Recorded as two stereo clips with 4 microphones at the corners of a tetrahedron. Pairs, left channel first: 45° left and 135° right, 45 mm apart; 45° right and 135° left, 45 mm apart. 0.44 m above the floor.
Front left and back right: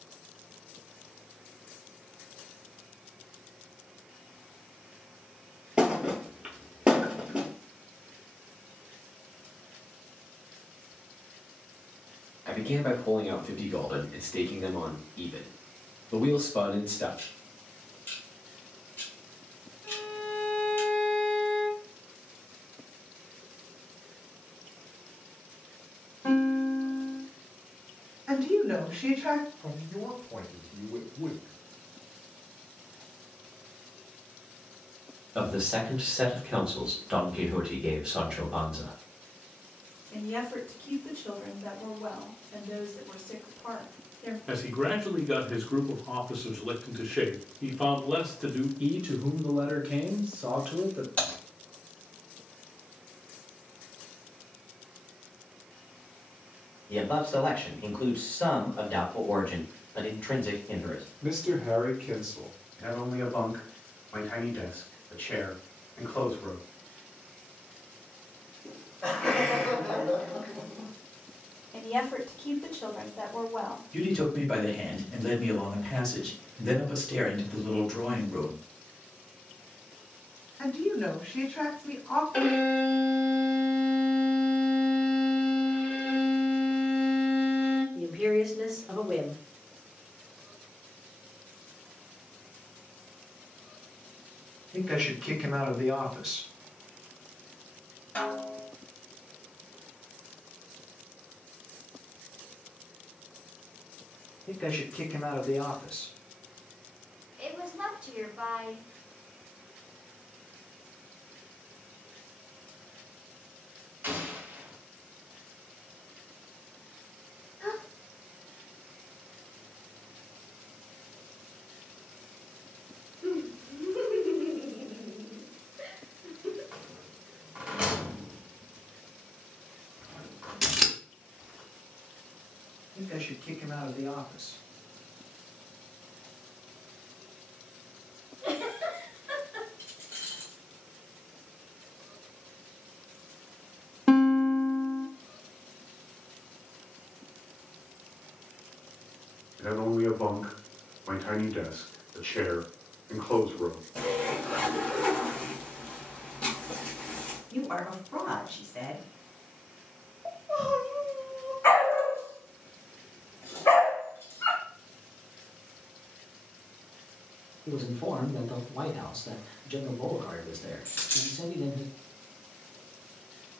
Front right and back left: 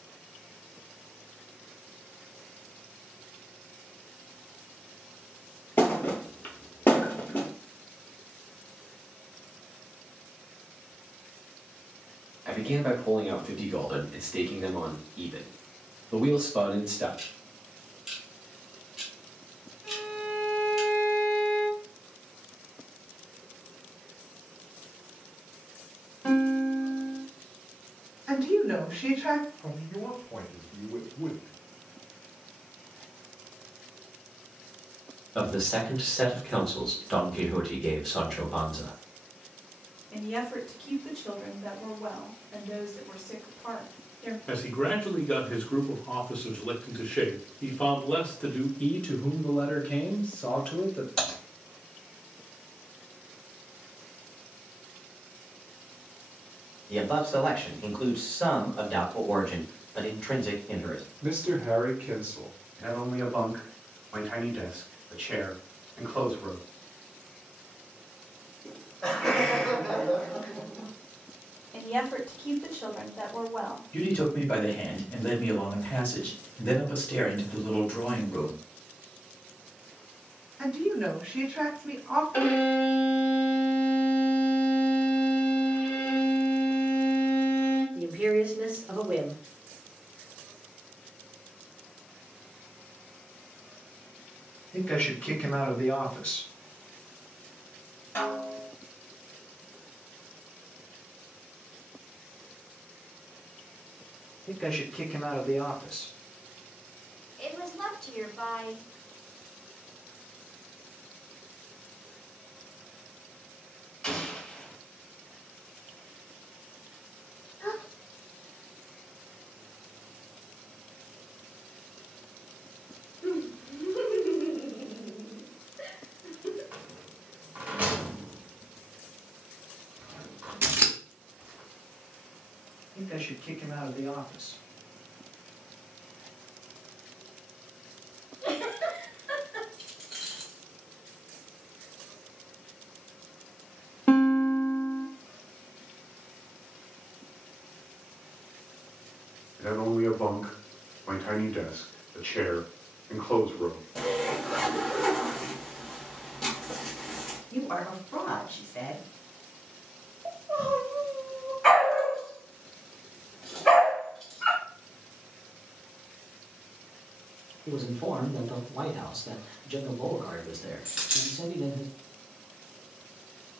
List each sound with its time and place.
5.8 s a thud: 75° right, 0.7 m
12.4 s a man speaking: 75° left, 1.4 m
17.2 s ticking: 55° left, 1.0 m
19.8 s a violin: 15° right, 1.7 m
26.2 s a guitar: 15° left, 1.7 m
28.3 s a woman speaking: 170° right, 1.3 m
29.6 s a man speaking: straight ahead, 1.7 m
35.4 s a man speaking: 125° right, 1.2 m
40.1 s a woman speaking: 45° left, 1.6 m
44.5 s a man speaking: 60° right, 0.8 m
48.8 s a man speaking: 85° right, 1.1 m
51.2 s typing on a keyboard: 25° left, 1.4 m
56.9 s a man speaking: 20° left, 1.5 m
61.2 s a man speaking: 155° left, 1.3 m
62.8 s a man speaking: 40° left, 1.7 m
68.7 s laughter: 15° left, 0.8 m
71.7 s a woman speaking: 5° right, 1.7 m
73.9 s a man speaking: 40° right, 1.4 m
80.6 s a woman speaking: 75° left, 1.7 m
82.3 s a violin: 20° right, 1.0 m
88.0 s a woman speaking: 145° left, 0.8 m
94.7 s a man speaking: 50° right, 1.4 m
98.2 s a snare drum: 10° right, 1.1 m
104.5 s a man speaking: 25° left, 0.7 m
107.4 s a woman speaking: 105° right, 1.0 m
114.0 s an explosion: 110° right, 0.8 m
117.6 s a gasp: 10° right, 0.7 m
123.2 s laughter: 80° right, 1.3 m
126.7 s a rattle: 170° left, 1.0 m
130.6 s scissors: 135° left, 0.6 m
132.9 s a man speaking: 135° left, 1.4 m
138.4 s a giggle: 95° right, 1.4 m
139.8 s keys jangling: 45° left, 1.4 m
144.1 s a guitar: 50° right, 0.6 m
149.6 s a man speaking: 5° right, 1.3 m
153.9 s a zipper: 25° left, 1.1 m
157.5 s a woman speaking: 45° right, 1.3 m
160.2 s crying: 135° left, 1.0 m
161.6 s a dog barking: 40° left, 0.8 m
167.7 s a man speaking: 60° left, 0.8 m
170.8 s a dropped coin: 65° left, 1.5 m